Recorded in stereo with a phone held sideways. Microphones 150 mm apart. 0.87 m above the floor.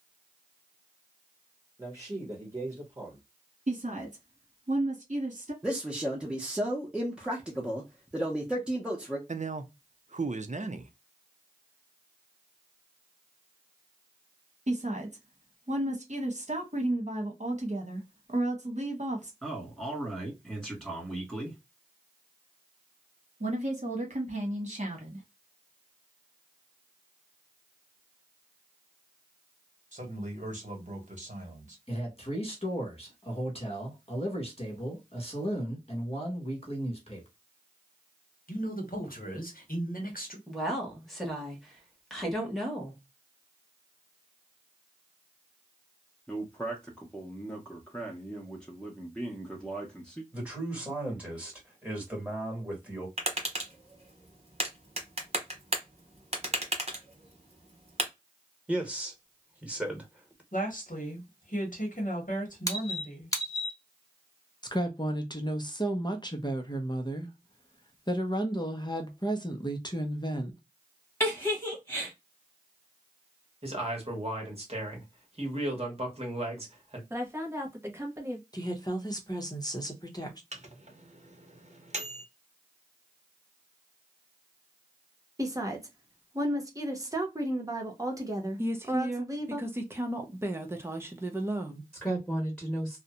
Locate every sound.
1.8 s a man speaking: 20° right (ahead or behind), 1.0 m
3.7 s a woman speaking: 50° right (ahead or behind), 1.8 m
5.6 s a man speaking: 5° right (ahead or behind), 0.7 m
9.3 s a man speaking: 55° right (ahead or behind), 0.5 m
14.7 s a woman speaking: 50° right (ahead or behind), 1.0 m
19.4 s a man speaking: centre (ahead or behind), 1.9 m
23.4 s a woman speaking: 50° right (ahead or behind), 1.4 m
29.9 s a man speaking: 55° right (ahead or behind), 1.4 m
31.9 s a man speaking: 45° left (ahead or behind), 1.3 m
38.5 s a man speaking: 70° left (ahead or behind), 1.1 m
40.5 s a woman speaking: centre (ahead or behind), 1.3 m
46.3 s a man speaking: 5° left (ahead or behind), 0.7 m
50.3 s a man speaking: 10° right (ahead or behind), 1.6 m
53.2 s tapping: 45° right (ahead or behind), 1.0 m
58.7 s a man speaking: 10° right (ahead or behind), 0.9 m
60.5 s a woman speaking: 60° left (ahead or behind), 1.0 m
62.7 s a squeak: 20° left (ahead or behind), 1.1 m
64.6 s a woman speaking: 30° left (ahead or behind), 0.6 m
71.2 s a giggle: 15° left (ahead or behind), 1.2 m
73.6 s a man speaking: 40° right (ahead or behind), 1.3 m
77.1 s a woman speaking: 15° right (ahead or behind), 0.9 m
78.5 s a woman speaking: 25° left (ahead or behind), 0.8 m
80.5 s a microwave: 50° right (ahead or behind), 0.7 m
85.4 s a woman speaking: 20° right (ahead or behind), 0.8 m
88.6 s a woman speaking: 15° right (ahead or behind), 0.6 m
91.9 s a woman speaking: 5° left (ahead or behind), 0.9 m